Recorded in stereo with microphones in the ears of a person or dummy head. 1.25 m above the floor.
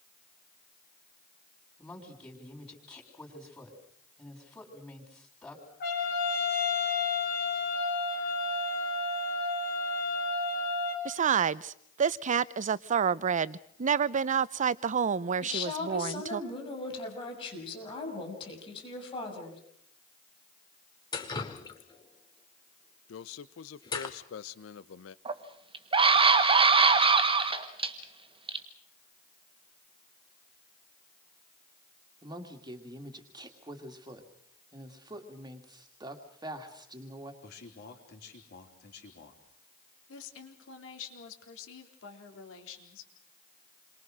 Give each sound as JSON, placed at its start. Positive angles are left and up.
{"t": 1.8, "sound": "a woman speaking", "side_deg": 15, "distance_m": 4.0}
{"t": 5.8, "sound": "a trumpet", "side_deg": 60, "distance_m": 3.5}
{"t": 11.1, "sound": "a woman speaking", "side_deg": -40, "distance_m": 0.5}
{"t": 15.4, "sound": "a woman speaking", "side_deg": 30, "distance_m": 7.0}
{"t": 21.1, "sound": "dripping", "side_deg": 25, "distance_m": 1.8}
{"t": 23.1, "sound": "a man speaking", "side_deg": 80, "distance_m": 0.9}
{"t": 25.2, "sound": "a scream", "side_deg": -25, "distance_m": 1.6}
{"t": 32.2, "sound": "a woman speaking", "side_deg": -20, "distance_m": 2.0}
{"t": 37.4, "sound": "a man speaking", "side_deg": 60, "distance_m": 3.5}
{"t": 40.1, "sound": "a woman speaking", "side_deg": 75, "distance_m": 4.0}